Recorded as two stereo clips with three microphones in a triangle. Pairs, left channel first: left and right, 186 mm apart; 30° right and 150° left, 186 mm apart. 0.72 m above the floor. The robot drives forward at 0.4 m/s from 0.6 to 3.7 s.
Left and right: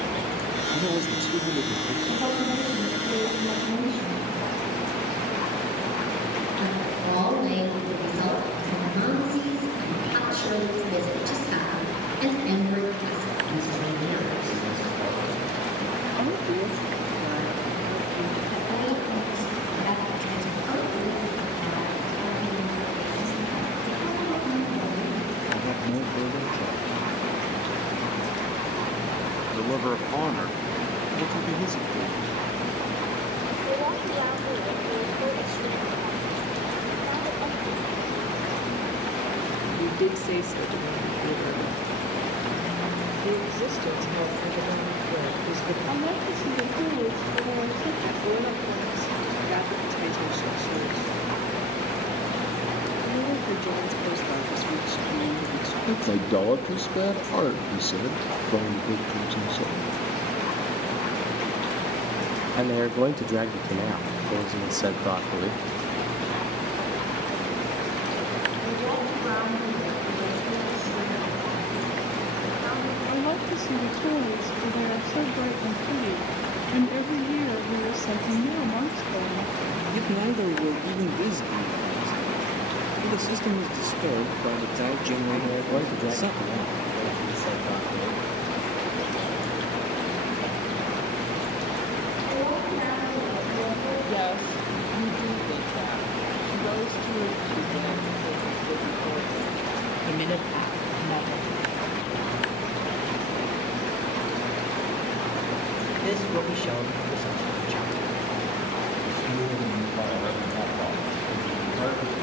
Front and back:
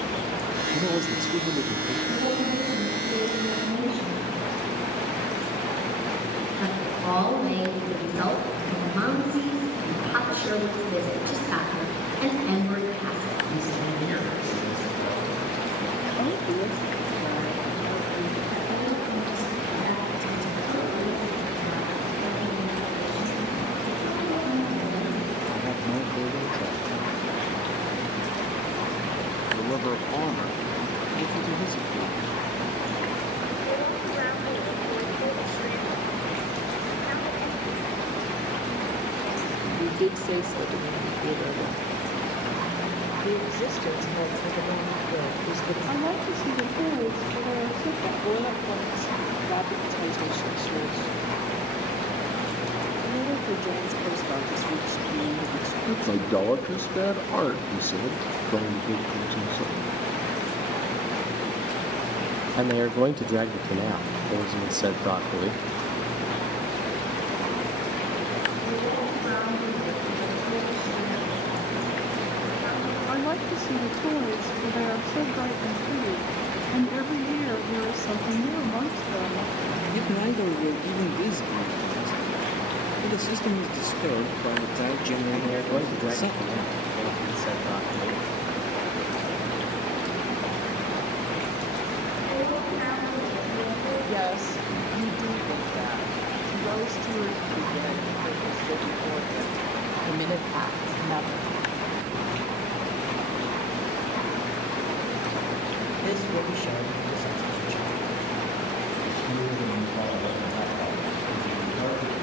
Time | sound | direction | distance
0.7 | a man speaking | 135° right | 1.0 m
2.1 | a woman speaking | straight behind | 5 m
6.6 | a woman speaking | 130° right | 9 m
13.5 | a man speaking | 25° right | 5 m
16.2 | a woman speaking | 70° right | 1.3 m
18.5 | a woman speaking | 135° left | 5 m
20.7 | a woman speaking | 170° left | 6.5 m
25.5 | a man speaking | 55° left | 1.0 m
29.5 | a man speaking | 10° left | 0.5 m
33.7 | a woman speaking | 30° right | 2.0 m
39.8 | a woman speaking | 85° left | 1.5 m
43.2 | a woman speaking | 65° right | 2.0 m
45.9 | a woman speaking | 145° right | 1.5 m
48.0 | a woman speaking | 90° right | 1.7 m
53.0 | a woman speaking | 80° left | 1.2 m
55.9 | a man speaking | 45° left | 0.9 m
62.6 | a man speaking | 150° right | 0.6 m
68.7 | a woman speaking | 15° right | 6.5 m
73.1 | a woman speaking | 45° left | 1.1 m
79.9 | a man speaking | 60° right | 0.9 m
85.3 | a man speaking | 55° left | 1.2 m
92.3 | a woman speaking | 45° right | 6.5 m
94.1 | a woman speaking | 105° left | 0.9 m
100.1 | a woman speaking | 90° left | 1.1 m
106.0 | a man speaking | 5° left | 3 m
109.0 | a man speaking | 15° left | 3.5 m